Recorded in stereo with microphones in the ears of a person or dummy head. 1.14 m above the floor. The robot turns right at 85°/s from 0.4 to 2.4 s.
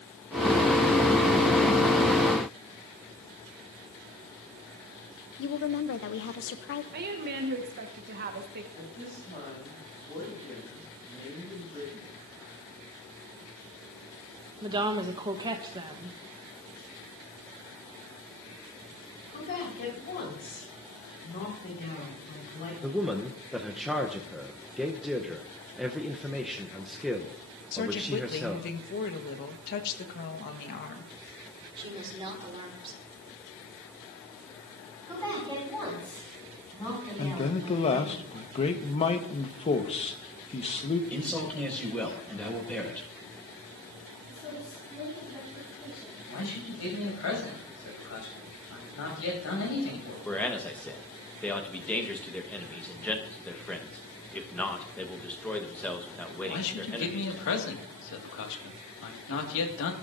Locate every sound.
5.4 s a woman speaking: 55° left (ahead or behind), 0.7 m
6.9 s a woman speaking: 50° right (ahead or behind), 1.5 m
8.7 s a woman speaking: 15° left (ahead or behind), 7.5 m
14.6 s a woman speaking: 25° right (ahead or behind), 1.1 m
19.3 s a woman speaking: 45° left (ahead or behind), 4.5 m
22.8 s a man speaking: centre (ahead or behind), 0.8 m
27.7 s a woman speaking: 55° left (ahead or behind), 1.4 m
31.8 s a woman speaking: 25° right (ahead or behind), 2.5 m
35.1 s a woman speaking: 5° left (ahead or behind), 9.5 m
37.2 s a man speaking: 25° left (ahead or behind), 1.1 m
41.1 s a man speaking: 10° left (ahead or behind), 5 m
44.3 s a woman speaking: 15° left (ahead or behind), 9.5 m
46.3 s a man speaking: 75° left (ahead or behind), 7 m
50.2 s a man speaking: 5° left (ahead or behind), 1.3 m
56.4 s a man speaking: 75° left (ahead or behind), 1.9 m